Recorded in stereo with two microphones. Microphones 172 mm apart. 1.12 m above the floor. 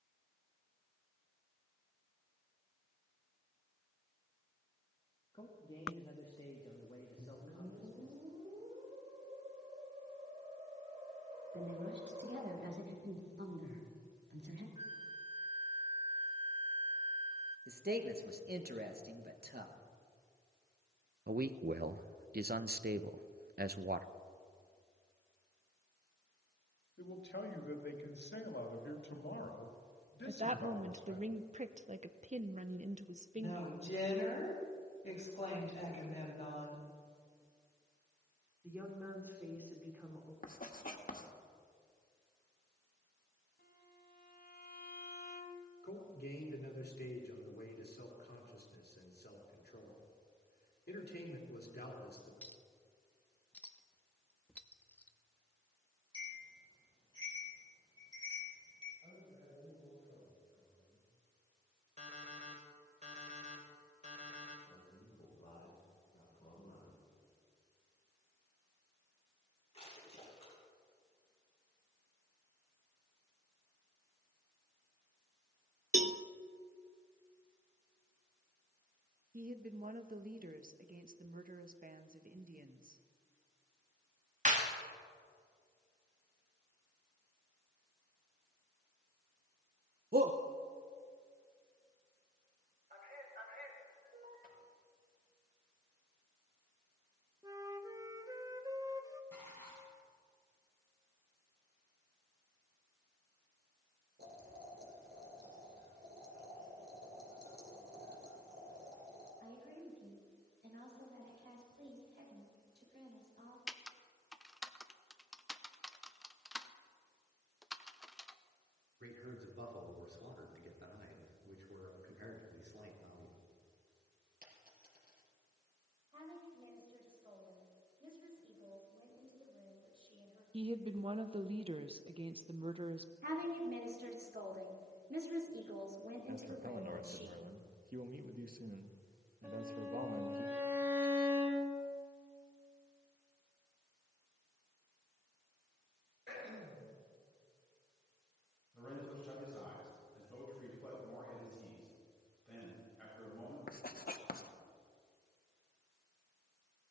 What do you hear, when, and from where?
5.3 s a man speaking: 25° left (ahead or behind), 1.7 m
7.2 s a whoosh: 40° right (ahead or behind), 2.5 m
11.5 s a woman speaking: 80° right, 3 m
14.8 s a flute: 45° left (ahead or behind), 0.5 m
17.7 s a man speaking: 60° right (ahead or behind), 1.3 m
21.3 s a man speaking: 65° right (ahead or behind), 0.6 m
27.0 s a man speaking: 80° left, 1.7 m
30.2 s a woman speaking: 45° right (ahead or behind), 0.6 m
33.4 s a woman speaking: 40° left (ahead or behind), 5.5 m
38.6 s a woman speaking: 10° right (ahead or behind), 3 m
40.4 s writing: 50° left (ahead or behind), 1.2 m
43.6 s a violin: 65° left (ahead or behind), 2 m
45.8 s a man speaking: 65° left (ahead or behind), 2.5 m
52.4 s a clink: 5° left (ahead or behind), 0.7 m
56.1 s a bell: 30° left (ahead or behind), 5 m
59.0 s a man speaking: 25° right (ahead or behind), 7 m
62.0 s an alarm clock: 40° right (ahead or behind), 2.5 m
64.7 s a man speaking: 30° left (ahead or behind), 5 m
69.7 s crushing: 35° left (ahead or behind), 7 m
75.9 s a cowbell: 45° right (ahead or behind), 0.5 m
79.3 s a woman speaking: 55° right (ahead or behind), 0.7 m
84.5 s a clap: 45° right (ahead or behind), 1.7 m
90.1 s a shout: 60° right (ahead or behind), 0.7 m
92.9 s a man speaking: 60° right (ahead or behind), 5 m
97.4 s a flute: 20° right (ahead or behind), 0.6 m
99.3 s dishes clattering: 15° left (ahead or behind), 6.5 m
104.2 s boiling: 75° right (ahead or behind), 3 m
109.4 s a woman speaking: 75° right (ahead or behind), 6 m
113.7 s typing on a keyboard: centre (ahead or behind), 0.6 m
119.0 s a man speaking: 85° right, 3 m
124.4 s a dropped coin: 60° right (ahead or behind), 5 m
126.1 s a woman speaking: 30° right (ahead or behind), 4.5 m
130.5 s a woman speaking: 35° right (ahead or behind), 0.7 m
133.2 s a woman speaking: 65° right (ahead or behind), 2.5 m
136.3 s a man speaking: 55° right (ahead or behind), 1.2 m
139.4 s a violin: 10° right (ahead or behind), 1.2 m
146.3 s throat clearing: 85° right, 4.5 m
148.7 s a man speaking: 5° left (ahead or behind), 6.5 m
153.7 s writing: 60° left (ahead or behind), 0.8 m